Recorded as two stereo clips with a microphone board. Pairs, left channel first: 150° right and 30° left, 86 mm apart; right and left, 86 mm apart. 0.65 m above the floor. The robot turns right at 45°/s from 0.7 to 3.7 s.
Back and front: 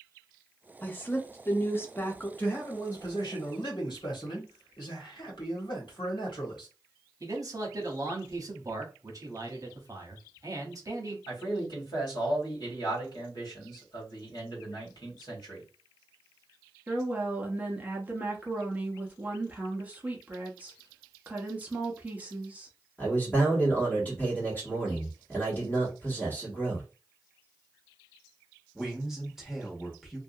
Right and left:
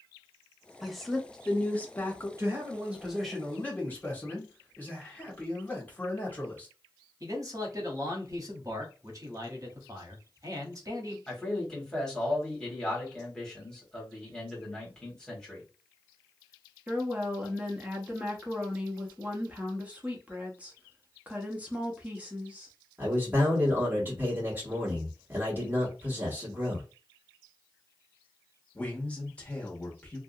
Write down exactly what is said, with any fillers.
I slipped the noose back up. To have in one's possession a living specimen is a happy event for a naturalist. He then selected a long piece of bark, which he lighted at the fire, and standing... I freely confess all the idiotic ambitions of the end of the nineteenth century. Stir well, and then add the macaroni with one pound of sweetbreads, cut in small pieces. I was bound and honored to pay the next morning, and I did not possess a groat. Wings and tail were pupil.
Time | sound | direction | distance
0.8 | a woman speaking | 175° left | 0.7 m
2.4 | a man speaking | 145° left | 1.3 m
7.2 | a man speaking | 60° left | 1.0 m
11.3 | a man speaking | 170° right | 1.6 m
16.9 | a woman speaking | 50° left | 0.7 m
23.0 | a man speaking | 150° left | 1.6 m
28.8 | a man speaking | 45° right | 1.1 m